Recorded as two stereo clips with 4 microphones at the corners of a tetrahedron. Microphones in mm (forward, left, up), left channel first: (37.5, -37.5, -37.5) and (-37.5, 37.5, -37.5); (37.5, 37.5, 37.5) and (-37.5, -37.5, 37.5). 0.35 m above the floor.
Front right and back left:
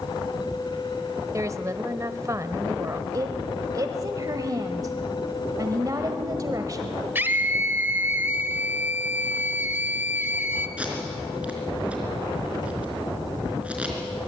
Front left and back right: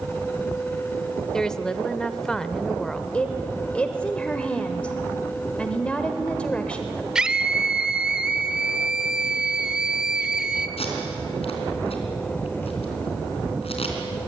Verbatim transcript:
There is little enough fun in the world. It, it's in her hand. And he nodded in the direction of...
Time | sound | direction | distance
1.3 | a woman speaking | 125° left | 0.9 m
3.1 | a woman speaking | 120° left | 1.1 m
7.2 | a scream | 155° left | 1.0 m
10.8 | tape being pulled | 60° left | 4 m